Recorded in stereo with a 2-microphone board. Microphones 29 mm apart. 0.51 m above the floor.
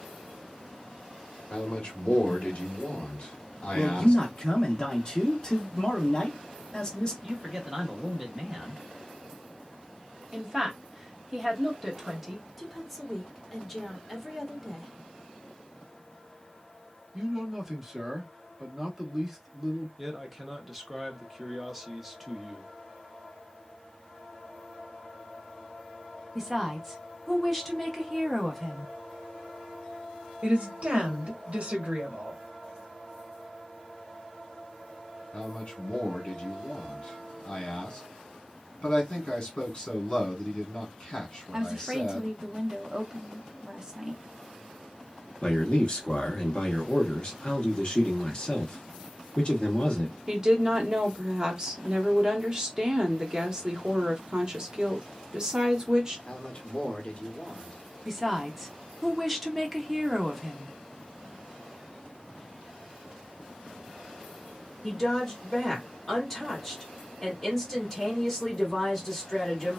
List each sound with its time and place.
1.5 s a man speaking: 45° left (ahead or behind), 1.0 m
3.7 s a man speaking: 25° left (ahead or behind), 0.7 m
7.2 s a man speaking: 5° right (ahead or behind), 0.7 m
10.3 s a woman speaking: 5° right (ahead or behind), 1.0 m
12.6 s a woman speaking: centre (ahead or behind), 1.2 m
17.1 s a man speaking: 10° right (ahead or behind), 0.9 m
20.0 s a man speaking: 5° right (ahead or behind), 0.6 m
26.4 s a woman speaking: 5° left (ahead or behind), 0.7 m
30.4 s a woman speaking: 40° right (ahead or behind), 1.0 m
35.3 s a man speaking: 30° left (ahead or behind), 1.6 m
41.5 s a woman speaking: 25° right (ahead or behind), 0.7 m
45.4 s a man speaking: 35° left (ahead or behind), 0.7 m
50.3 s a woman speaking: 25° right (ahead or behind), 0.9 m
56.3 s a man speaking: 35° left (ahead or behind), 0.8 m
58.0 s a woman speaking: centre (ahead or behind), 0.7 m
64.8 s a woman speaking: 5° left (ahead or behind), 1.5 m